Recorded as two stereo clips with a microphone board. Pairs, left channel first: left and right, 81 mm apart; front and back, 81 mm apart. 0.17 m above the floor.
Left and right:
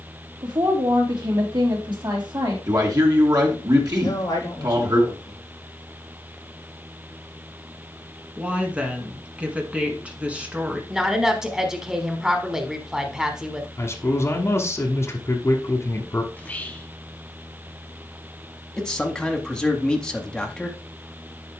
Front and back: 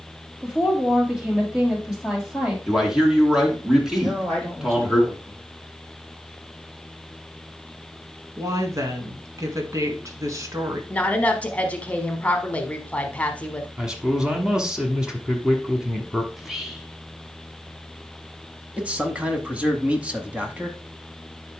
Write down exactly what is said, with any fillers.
Before war became a thing of precise sight. Do I hear you right? Repeat. No, I don't. Palm hurt. Why then give a date to this story? Not enough to educate him properly, replied Patsy with, I suppose I must, said Mister Pickwick, looking at her. It's some kind of preserved meat, said the doctor.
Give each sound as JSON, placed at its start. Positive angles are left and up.
{"t": 0.4, "sound": "a woman speaking", "azimuth_deg": -100, "distance_m": 4.0}
{"t": 2.7, "sound": "a man speaking", "azimuth_deg": -100, "distance_m": 2.5}
{"t": 4.0, "sound": "a man speaking", "azimuth_deg": 130, "distance_m": 6.0}
{"t": 8.4, "sound": "a woman speaking", "azimuth_deg": -160, "distance_m": 1.7}
{"t": 10.9, "sound": "a woman speaking", "azimuth_deg": -20, "distance_m": 1.1}
{"t": 13.8, "sound": "a man speaking", "azimuth_deg": 110, "distance_m": 1.2}
{"t": 16.3, "sound": "whispering", "azimuth_deg": 105, "distance_m": 1.3}
{"t": 18.8, "sound": "a man speaking", "azimuth_deg": 155, "distance_m": 1.0}